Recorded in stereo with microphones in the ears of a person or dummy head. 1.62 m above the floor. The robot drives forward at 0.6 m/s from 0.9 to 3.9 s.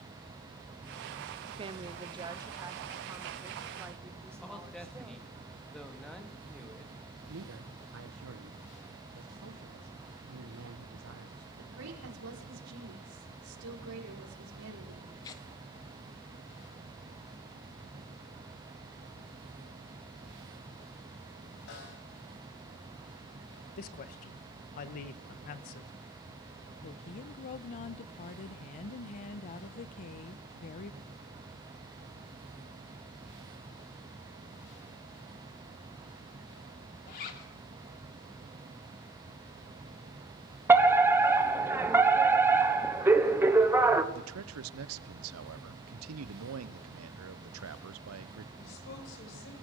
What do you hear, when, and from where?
1.5 s a woman speaking: 30° right (ahead or behind), 0.7 m; by 5.3 s 10° right (ahead or behind), 2 m
4.4 s a man speaking: 10° left (ahead or behind), 2 m
7.3 s a man speaking: 75° right (ahead or behind), 1.7 m
11.6 s a woman speaking: 85° right, 5 m
15.2 s tearing paper: 20° left (ahead or behind), 1.2 m
21.7 s a snare drum: 65° left (ahead or behind), 4.5 m
23.8 s a man speaking: 50° left (ahead or behind), 1.3 m
26.8 s a woman speaking: 35° left (ahead or behind), 0.6 m
37.1 s a zipper: 50° left (ahead or behind), 2.5 m
40.7 s a fire alarm: 15° right (ahead or behind), 1.3 m
44.1 s a man speaking: 85° right, 0.9 m
48.6 s a woman speaking: 60° left (ahead or behind), 7.5 m